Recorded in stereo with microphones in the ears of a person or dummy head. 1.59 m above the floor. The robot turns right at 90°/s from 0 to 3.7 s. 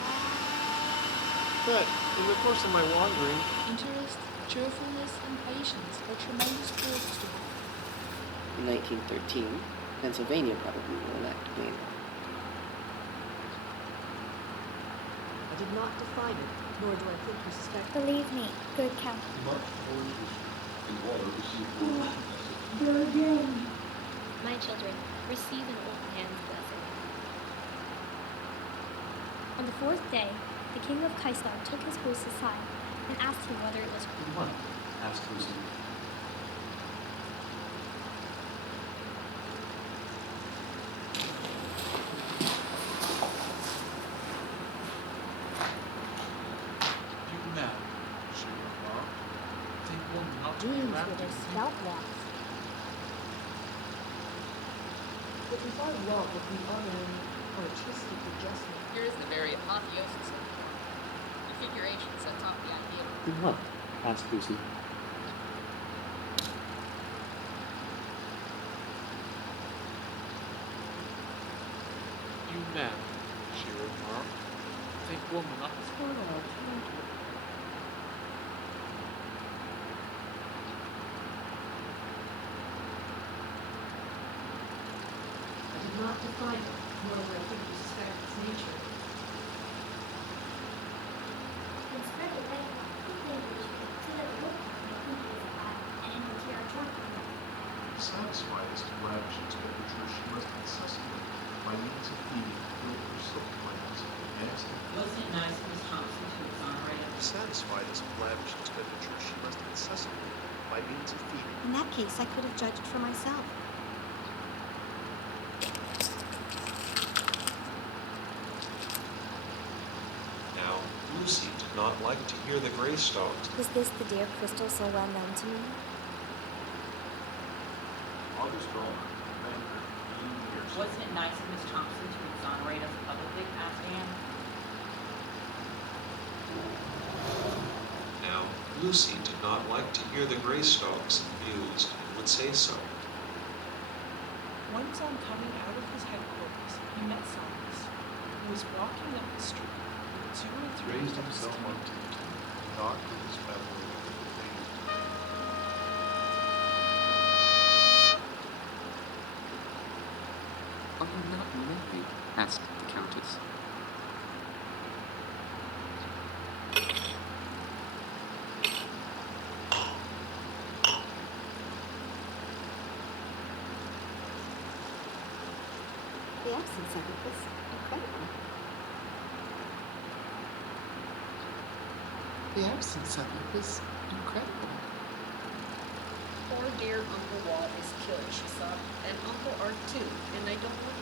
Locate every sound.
1.7 s a man speaking: 15° left, 0.7 m; by 3.5 s 175° right, 0.7 m
3.7 s a woman speaking: 55° right (ahead or behind), 1.3 m; by 7.4 s 50° right (ahead or behind), 1.3 m
6.4 s a dropped coin: 15° right (ahead or behind), 7 m
8.6 s a man speaking: 30° right (ahead or behind), 1.1 m
15.5 s a woman speaking: 65° right (ahead or behind), 1.1 m
17.9 s a woman speaking: 15° left (ahead or behind), 1.0 m
19.4 s a man speaking: 25° right (ahead or behind), 2 m
21.8 s a woman speaking: 25° right (ahead or behind), 7.5 m
24.4 s a woman speaking: 40° right (ahead or behind), 1.2 m
29.6 s a woman speaking: 45° left (ahead or behind), 0.9 m
34.2 s a man speaking: 10° left (ahead or behind), 6 m
41.1 s footsteps: 25° right (ahead or behind), 2.5 m; by 47.0 s 75° right (ahead or behind), 8 m
47.3 s a man speaking: 85° right, 3 m
50.6 s a woman speaking: 20° left (ahead or behind), 0.5 m
55.5 s a woman speaking: 30° left (ahead or behind), 1.5 m
58.9 s a woman speaking: 70° left (ahead or behind), 1.1 m
63.3 s a man speaking: 35° left (ahead or behind), 0.6 m
66.4 s a crack: 70° right (ahead or behind), 3 m
72.5 s a man speaking: centre (ahead or behind), 0.9 m
75.8 s a woman speaking: 40° left (ahead or behind), 0.9 m
85.7 s a woman speaking: 85° right, 6 m
91.9 s a woman speaking: 85° right, 9.5 m
97.9 s a man speaking: 75° left (ahead or behind), 2 m
104.9 s a woman speaking: 70° right (ahead or behind), 8.5 m
107.2 s a man speaking: 55° right (ahead or behind), 1.2 m
111.6 s a woman speaking: 65° left (ahead or behind), 0.8 m
115.6 s tearing paper: 45° left (ahead or behind), 0.8 m
120.5 s a man speaking: 35° right (ahead or behind), 2 m
123.6 s a woman speaking: 40° right (ahead or behind), 0.5 m
128.3 s a man speaking: 20° left (ahead or behind), 4.5 m
130.7 s a woman speaking: 10° right (ahead or behind), 3 m
136.5 s a whoosh: 70° right (ahead or behind), 9 m
138.2 s a man speaking: 60° right (ahead or behind), 5 m
144.7 s a woman speaking: 55° right (ahead or behind), 1.6 m
150.7 s a man speaking: 5° right (ahead or behind), 3 m
154.9 s a trumpet: 65° left (ahead or behind), 0.6 m
161.0 s a man speaking: 75° left (ahead or behind), 0.8 m
166.7 s cutlery clinking: 30° right (ahead or behind), 1.8 m
169.7 s a clink: 65° right (ahead or behind), 6.5 m
176.4 s a woman speaking: 25° left (ahead or behind), 1.2 m
182.6 s a woman speaking: 75° right (ahead or behind), 1.8 m
186.5 s a woman speaking: 55° right (ahead or behind), 2.0 m